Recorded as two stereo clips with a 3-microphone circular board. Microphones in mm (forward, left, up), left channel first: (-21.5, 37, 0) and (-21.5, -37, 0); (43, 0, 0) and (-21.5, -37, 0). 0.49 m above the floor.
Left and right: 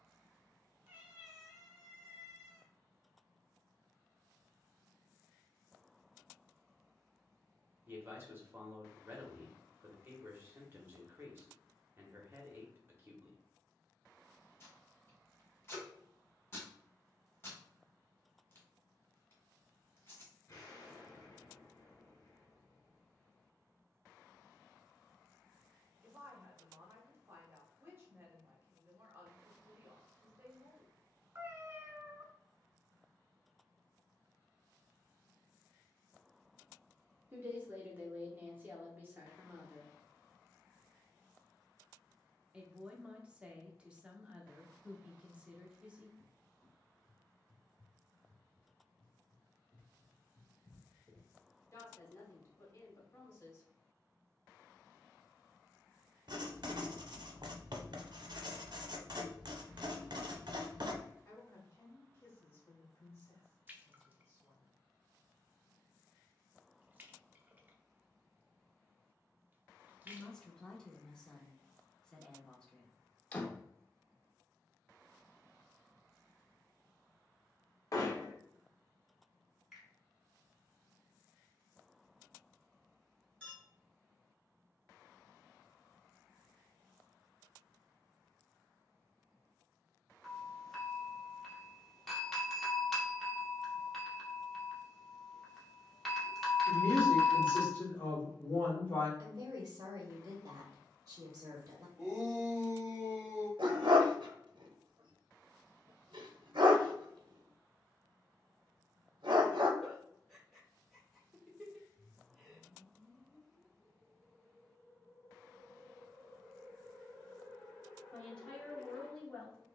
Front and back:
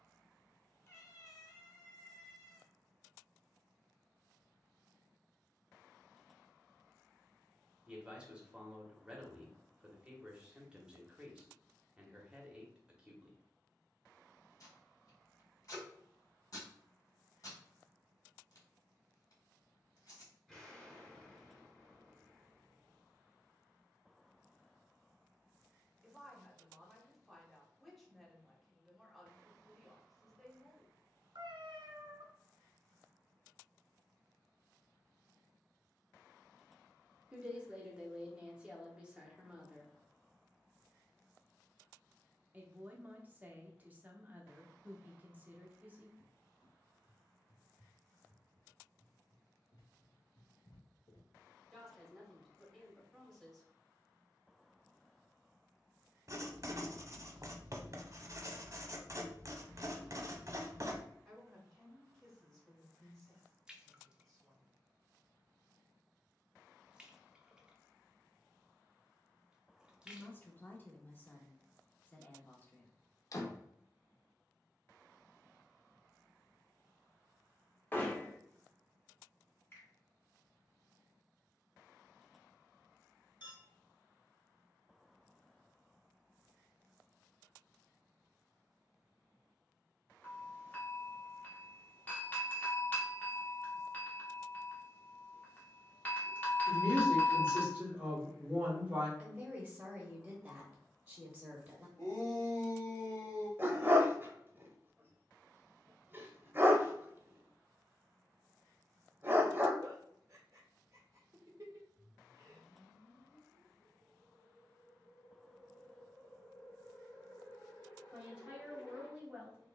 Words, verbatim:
The advice was followed readily, for the feverish symptoms increased, and her head ached acutely. If I had them on, I could find out which men in my kingdom are unfit for the offices they hold. Two days later, they laid Nancy Ellen beside her mother. A boy might say to some other whom he considered his equal, Jost has nothing to put in but promises. I will have ten kisses for the princess, said little Swan. You must reply to them, my son, said Anne of Austria. The music consisted of one violin. I'm very sorry you did that, she observed. My entire worldly wealth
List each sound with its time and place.
0.9 s a cat meowing: 30° right, 0.7 m; by 2.7 s 10° left, 2 m
7.9 s a man speaking: 85° right, 1.0 m
14.6 s tape being pulled: 40° left, 1.6 m
20.5 s an explosion: 115° left, 1.2 m
26.0 s a woman speaking: 55° right, 1.1 m
31.4 s a cat meowing: 150° right, 1.2 m
37.3 s a woman speaking: 90° right, 1.0 m
42.5 s a woman speaking: 140° right, 0.7 m
46.2 s a cupboard door: 20° left, 1.1 m
51.7 s a woman speaking: 125° left, 1.5 m
56.3 s writing: 105° right, 0.6 m
61.2 s a woman speaking: 115° left, 1.4 m
63.7 s a splash: 85° right, 0.5 m
70.0 s a woman speaking: 25° left, 0.8 m
73.3 s a door slam: 30° left, 0.7 m
77.9 s hammering: 85° left, 0.8 m
79.7 s a finger snap: 5° right, 1.5 m
83.4 s a clink: 15° left, 1.8 m
90.2 s a doorbell: 10° left, 1.1 m
96.7 s a woman speaking: 150° left, 1.4 m
99.2 s a woman speaking: 80° right, 0.9 m
102.0 s a shout: 10° right, 2 m
103.6 s a dog barking: 85° right, 0.6 m
109.8 s a giggle: 175° right, 1.3 m
112.0 s a whoosh: 10° left, 1.3 m
118.1 s a woman speaking: 155° left, 0.8 m